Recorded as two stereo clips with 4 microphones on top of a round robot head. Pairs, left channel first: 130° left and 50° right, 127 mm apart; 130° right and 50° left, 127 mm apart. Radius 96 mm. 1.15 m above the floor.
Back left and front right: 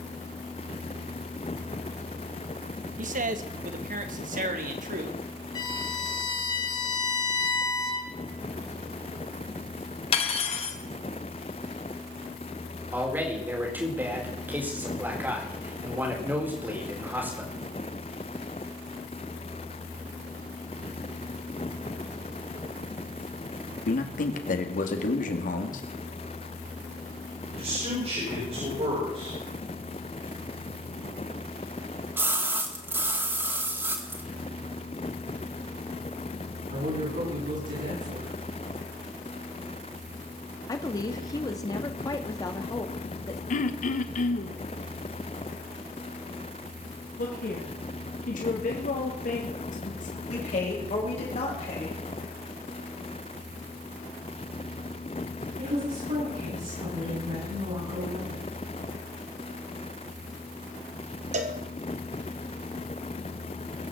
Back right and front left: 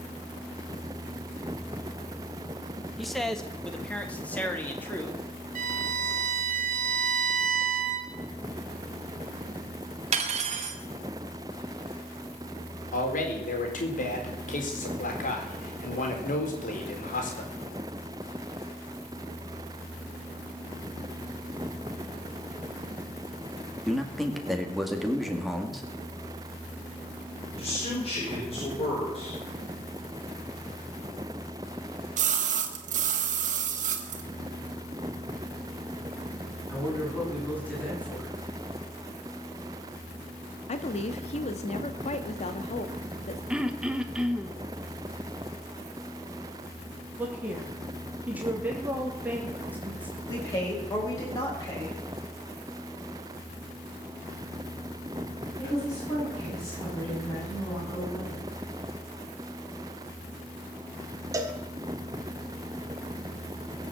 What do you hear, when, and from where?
3.0 s a man speaking: 40° right, 1.5 m; by 5.5 s 55° right, 3 m
5.5 s a violin: 75° left, 3 m
10.1 s cutlery clinking: 85° left, 1.7 m
12.9 s a man speaking: 125° right, 4.5 m
23.9 s a man speaking: 140° left, 2 m
27.6 s a man speaking: 90° right, 7 m
32.2 s a splash: 25° left, 1.8 m
36.7 s a man speaking: 50° right, 9.5 m
40.7 s a woman speaking: 165° right, 1.7 m
43.5 s throat clearing: 130° left, 1.2 m
47.2 s a woman speaking: 125° left, 2.5 m
50.3 s a woman speaking: 165° left, 6 m
55.6 s a woman speaking: 70° right, 9 m
61.3 s a cowbell: 15° right, 1.4 m